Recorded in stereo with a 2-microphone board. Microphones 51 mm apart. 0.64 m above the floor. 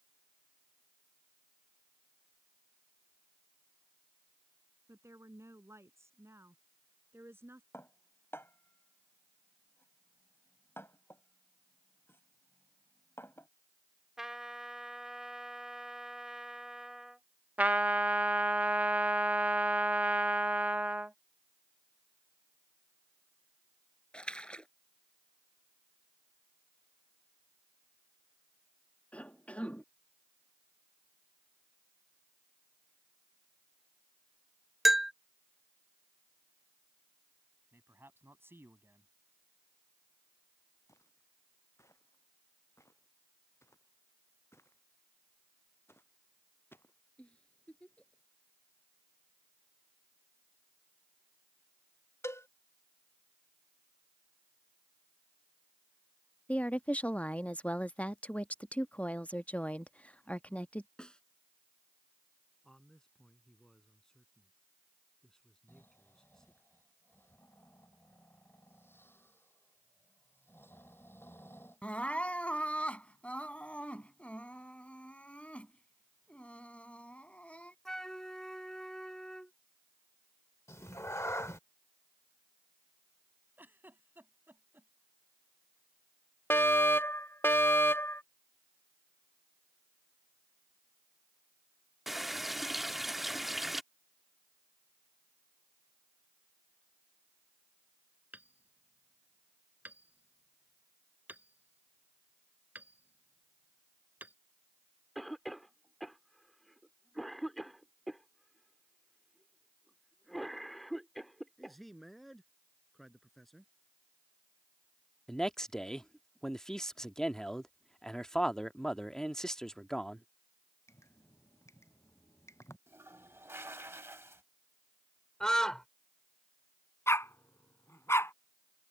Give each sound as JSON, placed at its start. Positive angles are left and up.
{"t": 4.9, "sound": "a woman speaking", "side_deg": -75}
{"t": 7.7, "sound": "dishes clattering", "side_deg": 50}
{"t": 14.2, "sound": "a trumpet", "side_deg": -10}
{"t": 17.6, "sound": "a trumpet", "side_deg": -30}
{"t": 24.1, "sound": "a splash", "side_deg": 20}
{"t": 29.1, "sound": "a cough", "side_deg": 30}
{"t": 34.9, "sound": "a bell", "side_deg": -5}
{"t": 37.7, "sound": "a man speaking", "side_deg": -50}
{"t": 40.9, "sound": "footsteps", "side_deg": 75}
{"t": 47.2, "sound": "a giggle", "side_deg": 25}
{"t": 52.2, "sound": "a cowbell", "side_deg": 65}
{"t": 56.5, "sound": "a woman speaking", "side_deg": 30}
{"t": 61.0, "sound": "a snare drum", "side_deg": 15}
{"t": 62.6, "sound": "a man speaking", "side_deg": 10}
{"t": 65.7, "sound": "snoring", "side_deg": 50}
{"t": 71.8, "sound": "crying", "side_deg": 25}
{"t": 77.8, "sound": "a flute", "side_deg": 10}
{"t": 80.7, "sound": "a cat meowing", "side_deg": 65}
{"t": 83.6, "sound": "a giggle", "side_deg": -40}
{"t": 86.5, "sound": "a fire alarm", "side_deg": 50}
{"t": 92.1, "sound": "a running tap", "side_deg": -5}
{"t": 98.3, "sound": "hammering", "side_deg": -35}
{"t": 105.2, "sound": "a cough", "side_deg": 5}
{"t": 111.6, "sound": "a man speaking", "side_deg": 5}
{"t": 115.3, "sound": "a man speaking", "side_deg": 10}
{"t": 120.9, "sound": "dripping", "side_deg": 65}
{"t": 122.9, "sound": "a toilet flushing", "side_deg": -60}
{"t": 125.4, "sound": "a scream", "side_deg": 15}
{"t": 127.1, "sound": "a dog barking", "side_deg": 60}